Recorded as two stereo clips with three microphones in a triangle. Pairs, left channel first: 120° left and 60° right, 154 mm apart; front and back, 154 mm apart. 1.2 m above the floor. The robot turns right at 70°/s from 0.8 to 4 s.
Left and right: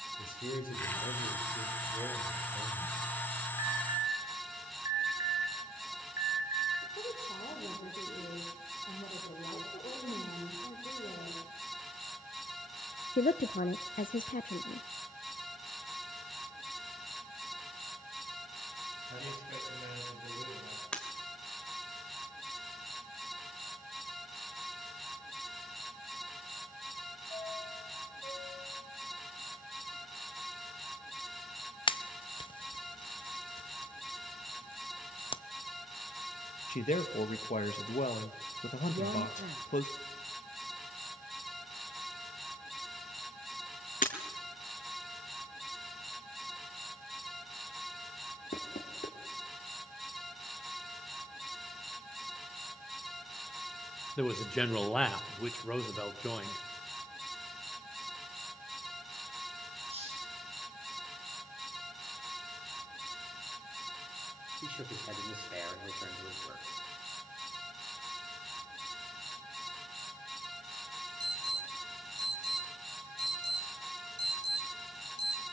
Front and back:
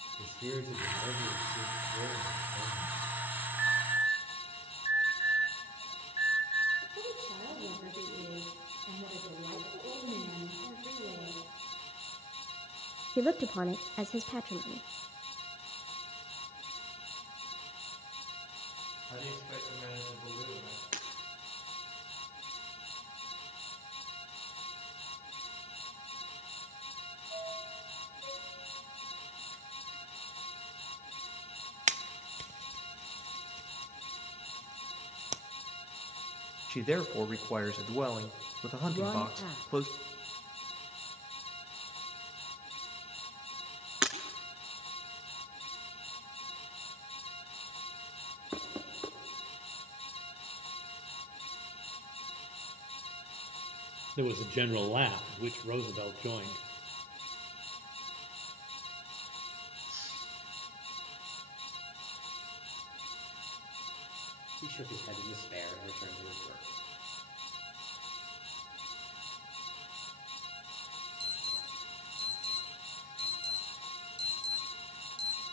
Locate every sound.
0.2 s a man speaking: 105° left, 4.5 m; by 3.0 s 105° right, 4.5 m
3.6 s an alarm: 95° left, 3.5 m; by 6.9 s 125° left, 3.5 m
7.0 s a woman speaking: 170° left, 4 m
13.2 s a woman speaking: 90° left, 0.5 m
19.1 s a man speaking: 70° right, 9 m
20.9 s breaking glass: 155° right, 3 m
27.3 s a chime: straight behind, 4 m
31.9 s a pop: 165° left, 0.6 m
36.7 s a man speaking: 85° left, 1.3 m
38.9 s a woman speaking: 75° right, 1.1 m
44.0 s breaking glass: 95° left, 3.5 m
48.5 s knocking: 100° left, 2.5 m
54.2 s a man speaking: 155° right, 1.4 m
59.9 s a hiss: 110° right, 7.5 m
64.6 s a man speaking: 20° left, 3.5 m
71.2 s an alarm: 125° right, 9 m